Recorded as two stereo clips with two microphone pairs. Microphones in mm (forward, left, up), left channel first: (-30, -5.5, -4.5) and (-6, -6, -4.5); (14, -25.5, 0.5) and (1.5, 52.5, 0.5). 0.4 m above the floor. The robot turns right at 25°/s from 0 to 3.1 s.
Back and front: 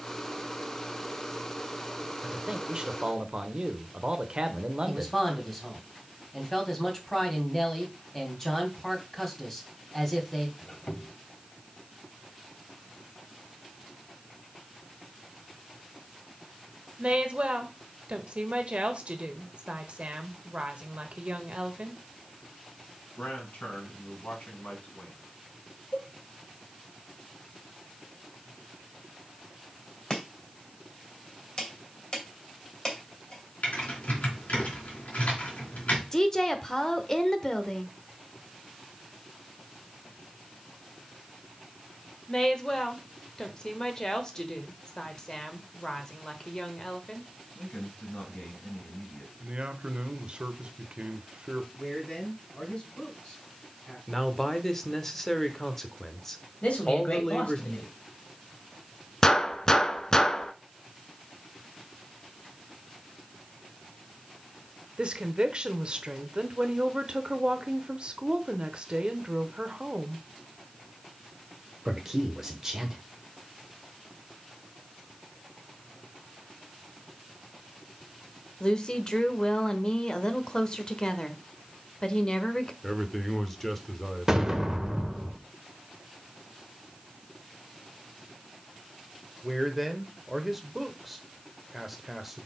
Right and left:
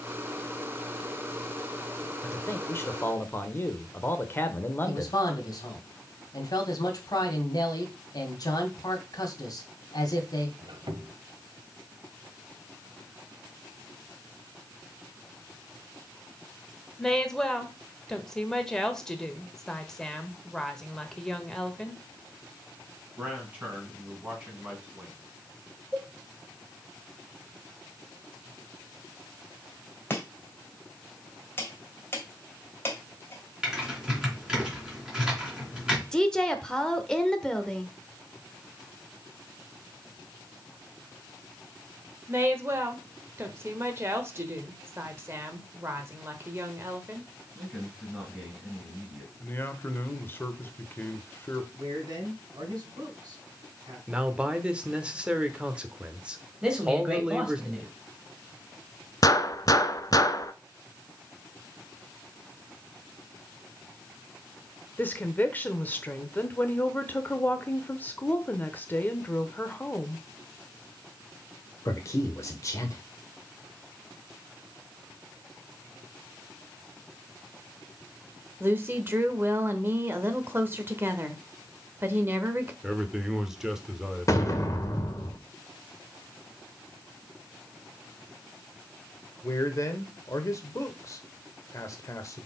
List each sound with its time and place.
2.2 s a man speaking: 60° right, 1.0 m; by 5.2 s 40° right, 1.0 m
4.8 s a man speaking: 110° right, 2 m
10.6 s a squeak: 120° left, 1.0 m
17.0 s a woman speaking: straight ahead, 1.3 m
23.2 s a man speaking: 170° left, 3.5 m
25.9 s a cowbell: 175° left, 4 m
30.1 s chopping: 135° right, 2.5 m
33.6 s typing on a keyboard: straight behind, 3.5 m
36.1 s a woman speaking: 155° right, 1.1 m
42.3 s a woman speaking: 135° left, 1.4 m
47.5 s a man speaking: 175° right, 4 m
49.4 s a man speaking: 35° right, 1.0 m
51.8 s a man speaking: 125° left, 3.5 m
54.1 s a man speaking: 155° left, 0.8 m
56.6 s a man speaking: straight behind, 1.6 m
59.2 s a gunshot: 120° right, 0.7 m
65.0 s a woman speaking: 30° right, 0.9 m
71.8 s a man speaking: 75° right, 1.1 m
78.6 s a woman speaking: 145° left, 1.0 m
82.8 s a man speaking: 170° left, 1.0 m
84.3 s an explosion: 75° right, 1.4 m
89.4 s a man speaking: 95° right, 1.0 m